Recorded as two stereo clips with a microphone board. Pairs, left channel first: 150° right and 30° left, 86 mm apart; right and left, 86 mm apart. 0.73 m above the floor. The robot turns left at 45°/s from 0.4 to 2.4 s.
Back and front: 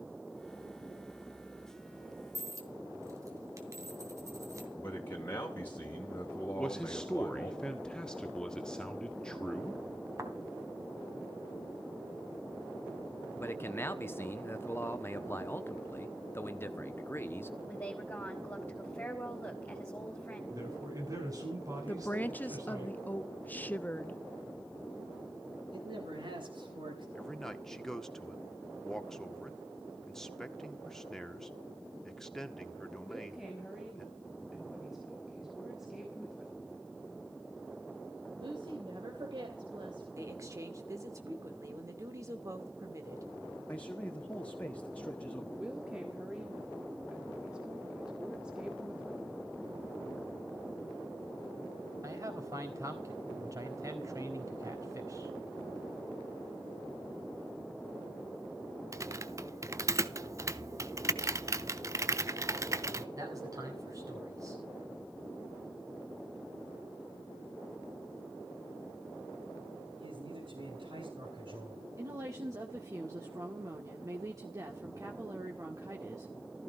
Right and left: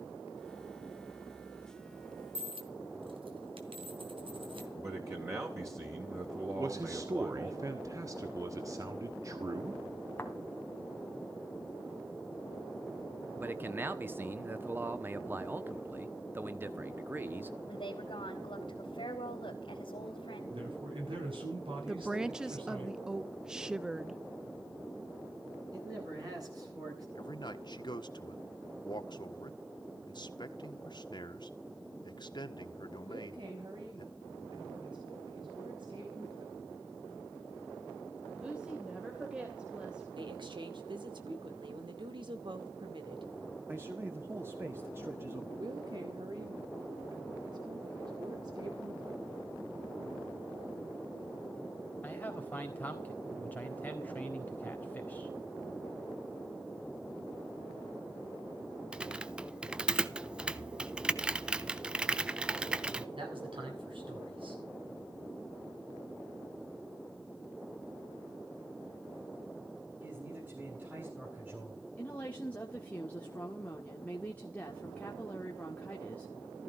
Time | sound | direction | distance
2.4 | a dropped coin | 85° left | 2.5 m
4.8 | a man speaking | 145° left | 2.5 m
6.6 | a man speaking | 130° left | 1.6 m
10.2 | a thud | 20° right | 2.5 m
13.3 | a man speaking | 150° left | 1.1 m
17.7 | a woman speaking | 85° right | 2.5 m
20.5 | a man speaking | 75° left | 9 m
21.9 | a woman speaking | 165° left | 0.7 m
25.7 | a man speaking | 45° left | 10 m
27.1 | a man speaking | 65° right | 1.6 m
33.0 | a woman speaking | 115° left | 5 m
38.4 | a woman speaking | 10° left | 2.5 m
40.2 | a woman speaking | 80° left | 2.5 m
43.7 | a man speaking | 140° left | 1.4 m
45.6 | a woman speaking | 110° left | 1.6 m
52.0 | a man speaking | 15° right | 4 m
58.9 | typing on a keyboard | 15° left | 0.7 m
63.2 | a man speaking | 80° left | 8 m
70.0 | a man speaking | 25° left | 9.5 m
72.0 | a woman speaking | 20° right | 1.7 m